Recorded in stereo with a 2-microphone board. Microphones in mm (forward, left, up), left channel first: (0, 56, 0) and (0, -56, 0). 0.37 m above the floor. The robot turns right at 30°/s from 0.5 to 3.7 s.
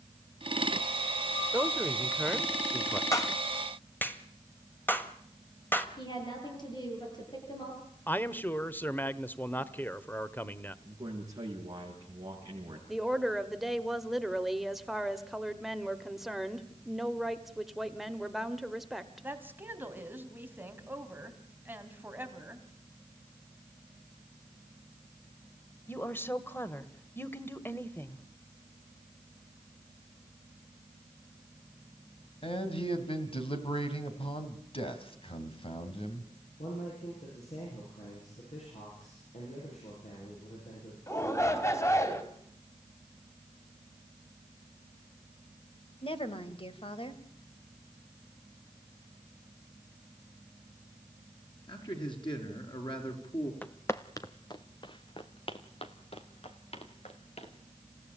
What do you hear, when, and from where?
1.5 s a man speaking: 35° right, 1.1 m; by 3.0 s 10° left, 1.1 m
3.1 s a clap: 30° left (ahead or behind), 1.7 m; by 5.9 s 15° left (ahead or behind), 1.7 m
6.0 s a woman speaking: 40° left (ahead or behind), 9.5 m
8.1 s a man speaking: 15° left (ahead or behind), 0.9 m
10.8 s a man speaking: 30° right (ahead or behind), 5.5 m
12.9 s a woman speaking: centre (ahead or behind), 1.6 m
19.2 s a woman speaking: 15° right (ahead or behind), 2.5 m
25.9 s a woman speaking: 20° left (ahead or behind), 1.4 m
32.4 s a man speaking: 55° left (ahead or behind), 3.5 m
36.6 s a man speaking: 75° left (ahead or behind), 9.5 m
41.1 s a shout: 25° left (ahead or behind), 3 m
46.0 s a woman speaking: 55° left (ahead or behind), 1.7 m
51.7 s a man speaking: 45° left (ahead or behind), 4.5 m
53.6 s footsteps: 15° left (ahead or behind), 1.0 m; by 57.5 s 65° left (ahead or behind), 3.5 m